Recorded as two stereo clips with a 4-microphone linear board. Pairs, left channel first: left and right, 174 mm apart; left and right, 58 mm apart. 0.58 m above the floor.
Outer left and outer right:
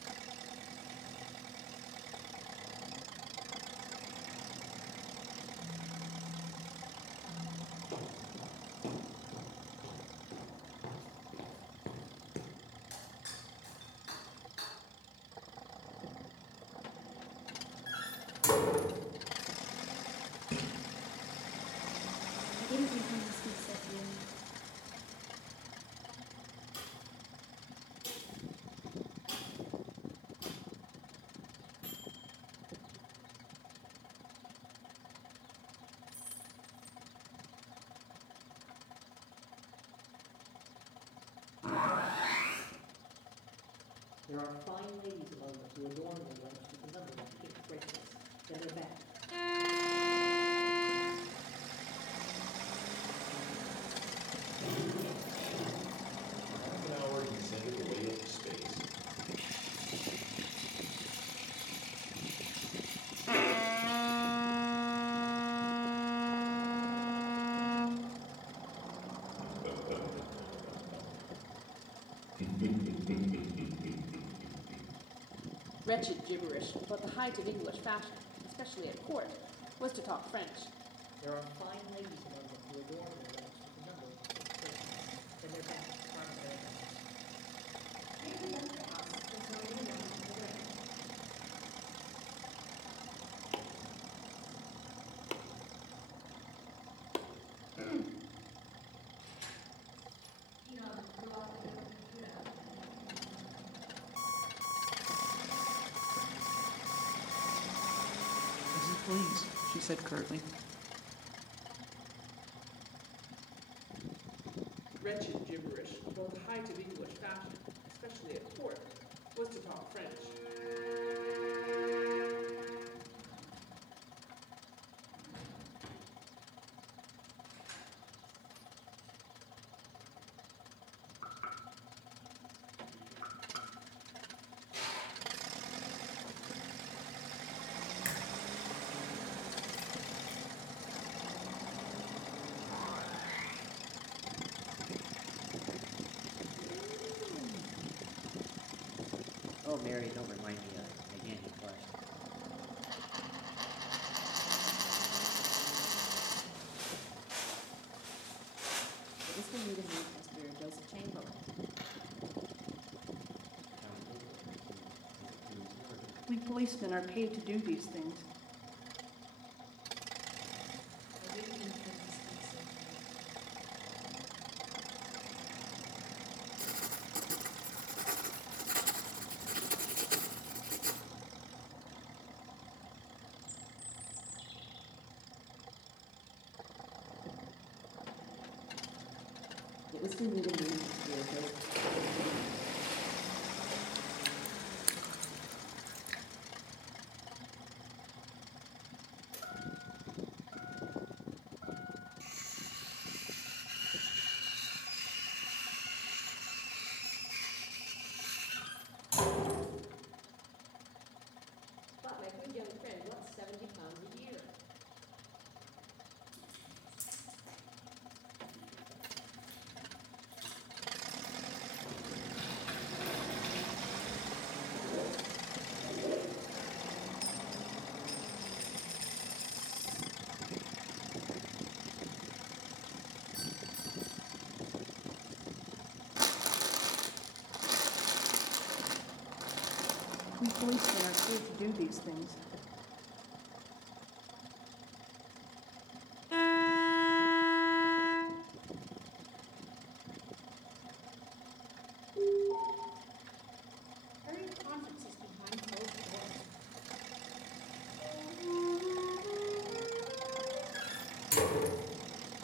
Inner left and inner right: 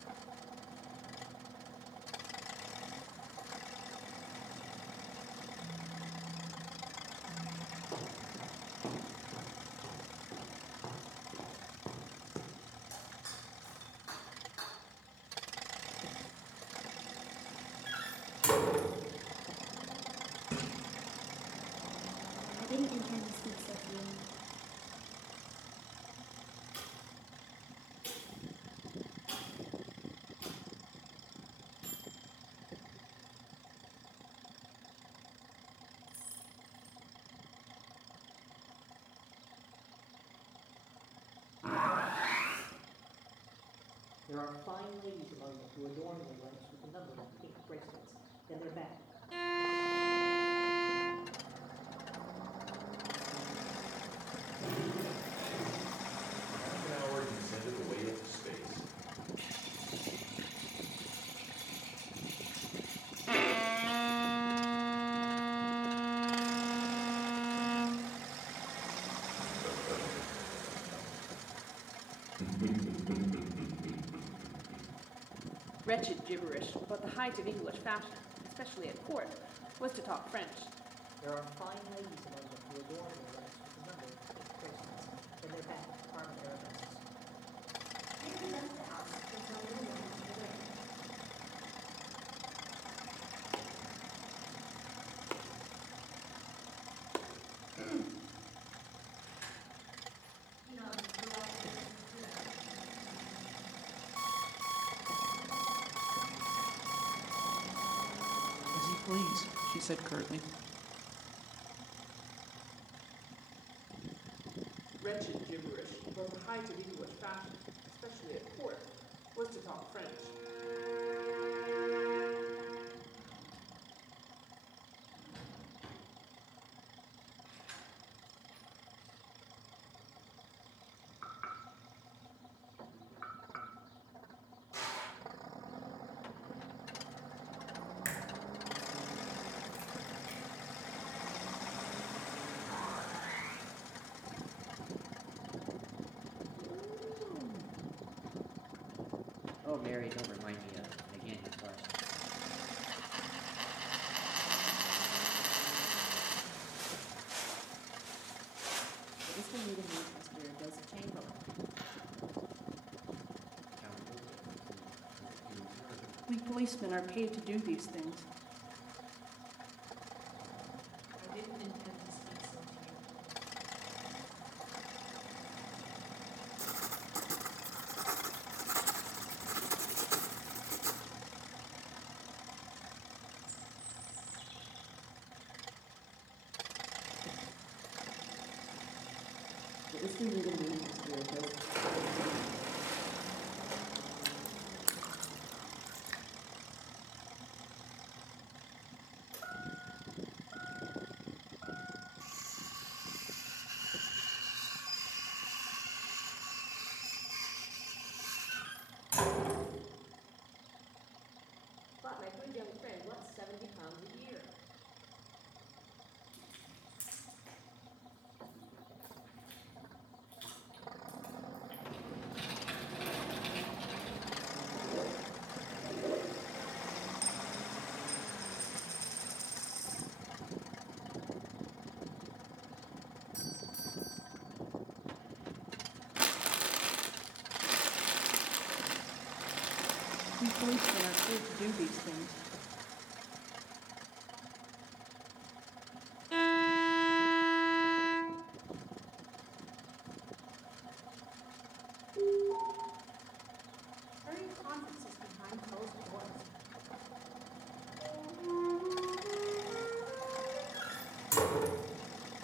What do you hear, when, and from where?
5.4 s a phone buzzing: 35° right (ahead or behind), 3.5 m
7.9 s footsteps: 65° left (ahead or behind), 8.5 m; by 12.5 s 70° left (ahead or behind), 1.4 m
12.9 s breaking glass: 80° left, 4.5 m
17.9 s a door slam: 20° left (ahead or behind), 1.6 m
20.5 s a splash: 55° left (ahead or behind), 1.9 m
22.6 s a woman speaking: 35° left (ahead or behind), 0.8 m
26.7 s a pop: 30° left (ahead or behind), 5.5 m
31.8 s a microwave: 10° left (ahead or behind), 8.5 m
36.1 s keys jangling: 45° right (ahead or behind), 1.5 m
41.6 s a zipper: 30° left (ahead or behind), 2.5 m
44.3 s a man speaking: 55° left (ahead or behind), 1.3 m
49.3 s a violin: 10° left (ahead or behind), 0.8 m
54.6 s dripping: 60° left (ahead or behind), 6.5 m
56.5 s a man speaking: 40° left (ahead or behind), 3 m
59.4 s a rattle: 70° left (ahead or behind), 8 m
63.3 s a violin: 15° left (ahead or behind), 0.7 m
69.4 s laughter: 55° right (ahead or behind), 6.5 m
75.8 s a woman speaking: 25° left (ahead or behind), 1.0 m
81.2 s a man speaking: 65° left (ahead or behind), 1.6 m
88.2 s a woman speaking: 45° left (ahead or behind), 8.5 m
93.5 s chopping: 40° left (ahead or behind), 0.7 m
97.8 s throat clearing: 10° left (ahead or behind), 1.5 m
99.2 s keys jangling: 40° left (ahead or behind), 5.5 m
100.6 s a woman speaking: 50° right (ahead or behind), 8.5 m
104.2 s an alarm clock: 40° left (ahead or behind), 2.5 m
108.7 s a woman speaking: 5° right (ahead or behind), 0.7 m
115.0 s a woman speaking: 60° left (ahead or behind), 1.7 m
120.0 s a violin: 65° right (ahead or behind), 1.9 m
123.1 s a drawer: 15° left (ahead or behind), 4.5 m
127.5 s keys jangling: 20° right (ahead or behind), 5 m
131.2 s knocking: 35° left (ahead or behind), 1.9 m
134.7 s crushing: 75° left (ahead or behind), 6.5 m
138.1 s a crack: 55° left (ahead or behind), 2.5 m
142.6 s a zipper: 45° left (ahead or behind), 8.5 m
146.6 s a cat meowing: 80° left, 1.6 m
149.6 s a man speaking: 10° right (ahead or behind), 0.9 m
152.8 s a dropped coin: 25° right (ahead or behind), 1.1 m
156.5 s footsteps: 5° left (ahead or behind), 7.5 m; by 160.1 s 5° right (ahead or behind), 4 m
159.3 s a woman speaking: centre (ahead or behind), 0.9 m
161.8 s a dropped coin: 35° left (ahead or behind), 4 m
163.7 s a man speaking: 35° right (ahead or behind), 3.5 m
166.3 s a woman speaking: 5° right (ahead or behind), 1.0 m
171.2 s a woman speaking: 35° right (ahead or behind), 2.5 m
176.6 s writing: 55° right (ahead or behind), 0.6 m
183.4 s a bird: 25° left (ahead or behind), 1.4 m
189.9 s a woman speaking: 30° left (ahead or behind), 1.1 m
191.6 s a splash: 55° right (ahead or behind), 2.5 m
193.9 s chewing: 65° right (ahead or behind), 0.5 m
199.3 s a chime: 70° left (ahead or behind), 3 m
202.2 s cutlery clinking: 75° right (ahead or behind), 1.1 m
208.5 s a door slam: 35° left (ahead or behind), 2.5 m
212.0 s a woman speaking: 45° left (ahead or behind), 1.5 m
216.3 s crushing: 25° left (ahead or behind), 5 m
221.8 s typing on a keyboard: 5° left (ahead or behind), 4.5 m
224.7 s a toilet flushing: 55° right (ahead or behind), 2.5 m
227.2 s a dropped coin: 55° left (ahead or behind), 1.4 m
233.3 s a doorbell: 60° left (ahead or behind), 6.5 m
236.2 s crumpling: 20° right (ahead or behind), 0.7 m
240.4 s a woman speaking: 20° left (ahead or behind), 0.6 m
246.3 s a violin: 15° left (ahead or behind), 0.6 m
252.2 s an alarm: 30° left (ahead or behind), 5.5 m
254.2 s a woman speaking: 50° right (ahead or behind), 1.8 m
258.0 s a flute: 40° left (ahead or behind), 1.3 m
260.7 s a door slam: 60° left (ahead or behind), 1.4 m